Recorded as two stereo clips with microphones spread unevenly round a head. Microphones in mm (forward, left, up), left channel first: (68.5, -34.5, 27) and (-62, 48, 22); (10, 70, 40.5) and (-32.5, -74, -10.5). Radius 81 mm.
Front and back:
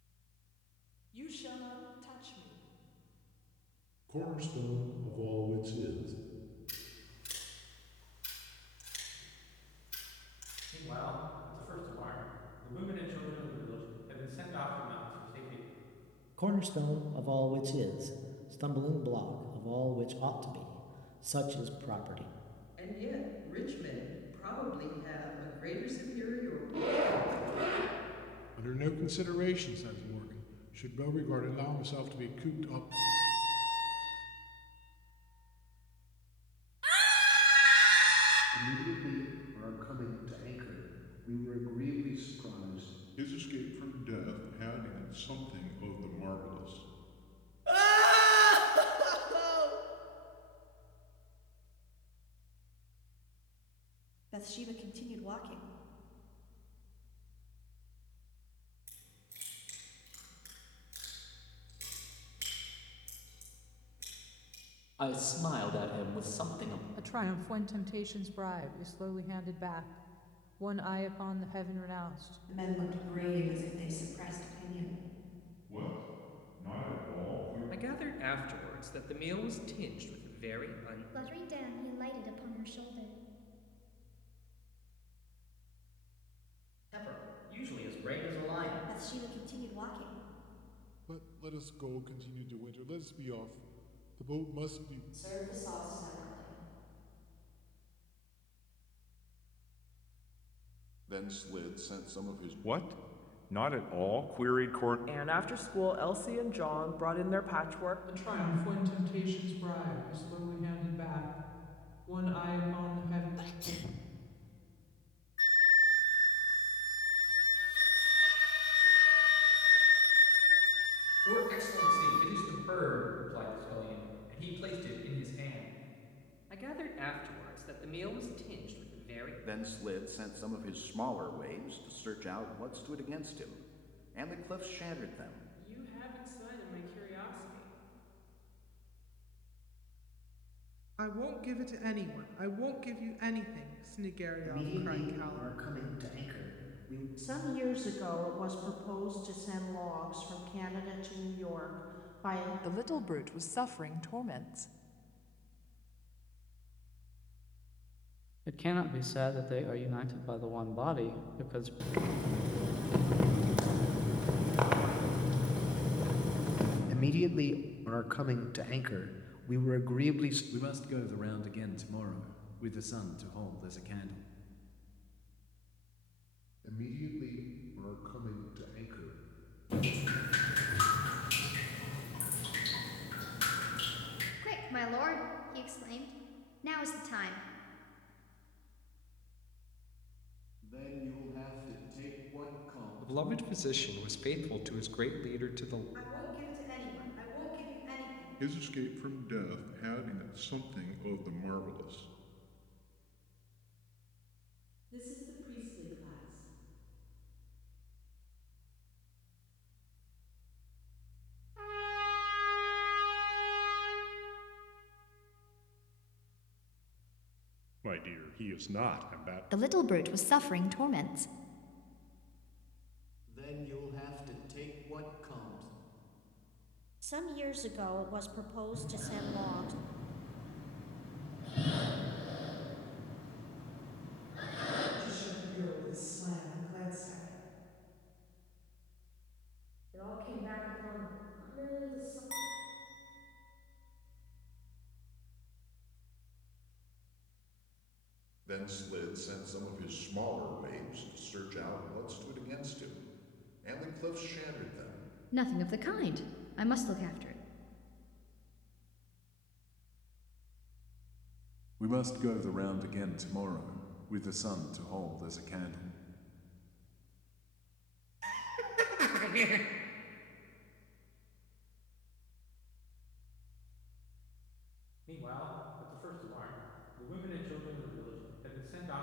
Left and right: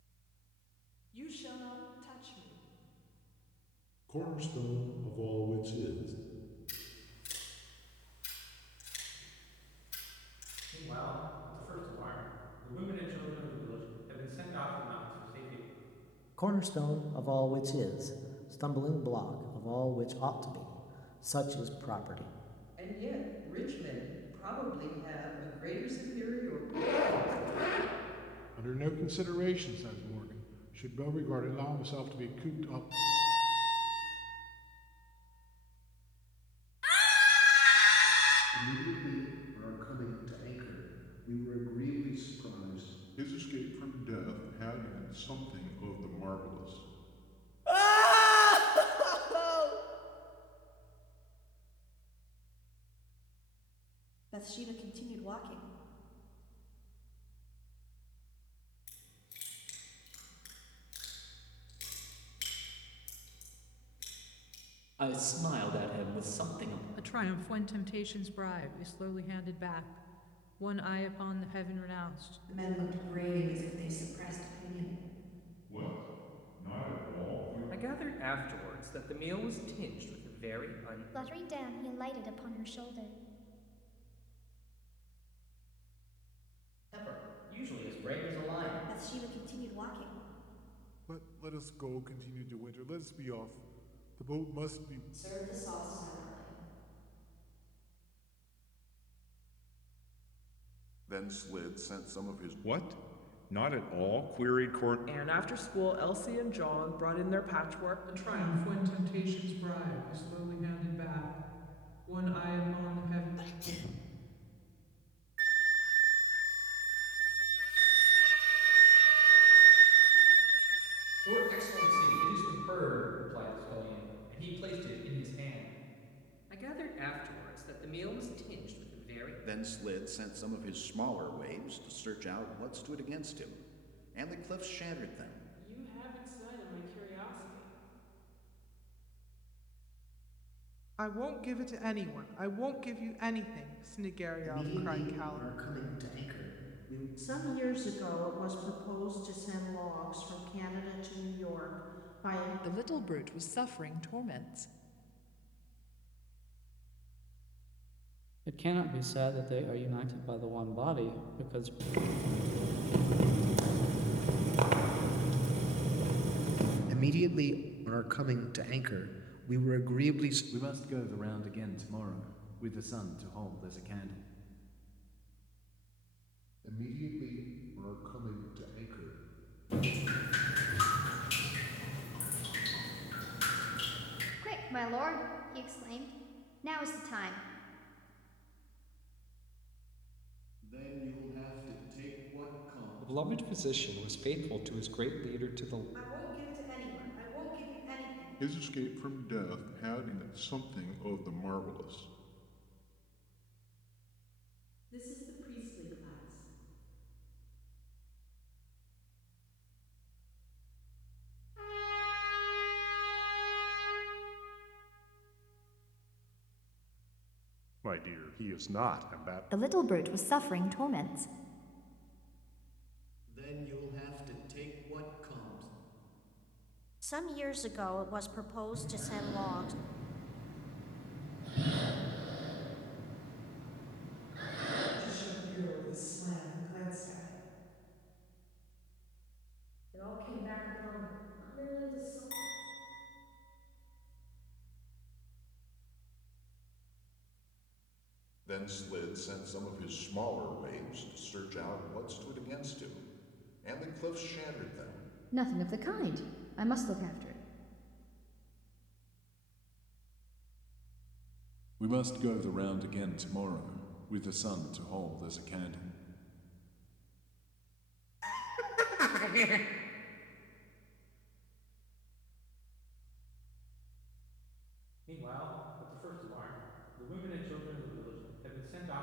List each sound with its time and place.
1.1 s a woman speaking: 15° left, 2.5 m
4.1 s a man speaking: 120° left, 3 m
6.7 s scissors: 50° left, 6 m
10.7 s a man speaking: 70° right, 5.5 m
16.4 s a man speaking: 150° left, 1.0 m
22.8 s a woman speaking: 35° right, 4.5 m
26.7 s a zipper: 95° left, 2 m
28.6 s a man speaking: 30° right, 1.0 m
32.9 s a violin: 75° left, 1.2 m
36.8 s a scream: 90° left, 3 m
38.5 s a man speaking: 65° left, 2.0 m
43.2 s a man speaking: 10° left, 2.5 m
47.7 s crying: 150° left, 1.1 m
54.3 s a woman speaking: 15° left, 1.8 m
58.9 s crushing: 75° left, 6.5 m
65.0 s a man speaking: 90° right, 2.0 m
67.0 s a woman speaking: 80° left, 0.6 m
72.5 s a woman speaking: 80° right, 6.5 m
75.7 s a man speaking: 65° left, 7.5 m
77.7 s a man speaking: 5° right, 1.6 m
81.1 s a woman speaking: 170° left, 1.3 m
86.9 s a man speaking: 35° right, 5.5 m
88.9 s a woman speaking: 25° left, 3 m
91.1 s a man speaking: 165° right, 0.7 m
95.1 s a woman speaking: 30° left, 5.5 m
101.1 s a man speaking: 165° right, 1.0 m
102.6 s a man speaking: 45° left, 0.6 m
105.1 s a woman speaking: 45° left, 0.9 m
108.0 s a woman speaking: 90° right, 3.5 m
113.4 s a sneeze: 20° left, 1.1 m
115.4 s a flute: 95° right, 1.2 m
121.2 s a man speaking: 45° right, 5.5 m
126.5 s a man speaking: 50° left, 2.5 m
129.4 s a man speaking: 135° right, 1.1 m
135.6 s a woman speaking: 45° right, 4 m
141.0 s a woman speaking: 170° left, 0.7 m
144.4 s a man speaking: 70° left, 3 m
147.2 s a woman speaking: 50° left, 1.5 m
152.6 s a woman speaking: 40° left, 0.6 m
158.5 s a man speaking: 115° right, 0.8 m
161.8 s boiling: 130° right, 1.6 m
166.9 s a man speaking: 115° right, 0.6 m
170.5 s a man speaking: 30° right, 0.8 m
176.6 s a man speaking: 60° right, 1.3 m
179.7 s dripping: 20° left, 1.4 m
184.4 s a woman speaking: 30° right, 1.0 m
190.6 s a man speaking: 100° right, 2 m
193.0 s a man speaking: 55° right, 1.0 m
195.9 s a woman speaking: 35° right, 6 m
198.4 s a man speaking: 135° left, 1.0 m
204.9 s a woman speaking: 90° left, 3.5 m
211.6 s a trumpet: 65° left, 4 m
217.8 s a man speaking: 170° right, 0.5 m
219.5 s a woman speaking: 5° right, 0.6 m
223.3 s a man speaking: 100° right, 3 m
227.0 s a woman speaking: 175° left, 0.7 m
228.7 s breathing: 85° right, 5.5 m
235.0 s a woman speaking: 100° left, 6.5 m
239.9 s a woman speaking: 70° left, 3.5 m
242.3 s a clink: 60° left, 6 m
248.5 s a man speaking: 125° left, 1.9 m
255.3 s a woman speaking: 40° right, 0.6 m
261.8 s a man speaking: 145° right, 1.0 m
268.2 s laughter: 155° left, 0.9 m
275.1 s a man speaking: 65° right, 2.5 m